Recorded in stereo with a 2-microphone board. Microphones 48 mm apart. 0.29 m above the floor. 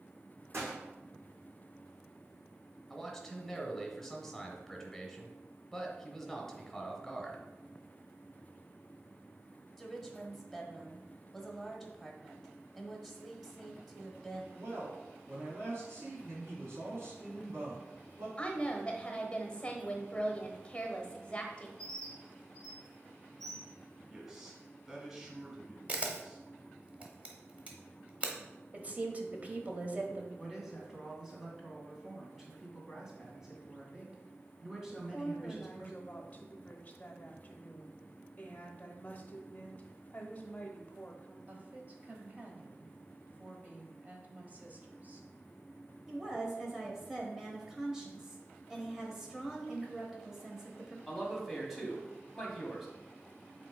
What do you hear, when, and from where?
0.5 s a gunshot: 65° right (ahead or behind), 2.5 m
2.9 s a man speaking: 5° left (ahead or behind), 1.2 m
9.8 s a woman speaking: centre (ahead or behind), 1.2 m
14.5 s a man speaking: 60° right (ahead or behind), 3 m
18.4 s a woman speaking: 25° left (ahead or behind), 1.1 m
21.8 s a bird: 60° right (ahead or behind), 2 m
24.1 s a man speaking: 10° right (ahead or behind), 1.7 m
25.9 s a camera shutter: 25° right (ahead or behind), 1.1 m
28.7 s a woman speaking: 35° right (ahead or behind), 1.0 m
30.4 s a man speaking: 10° right (ahead or behind), 2 m
34.9 s a woman speaking: 30° left (ahead or behind), 1.0 m
41.5 s a woman speaking: 35° right (ahead or behind), 1.4 m
46.1 s a woman speaking: 10° right (ahead or behind), 1.0 m
51.1 s a man speaking: 5° right (ahead or behind), 1.8 m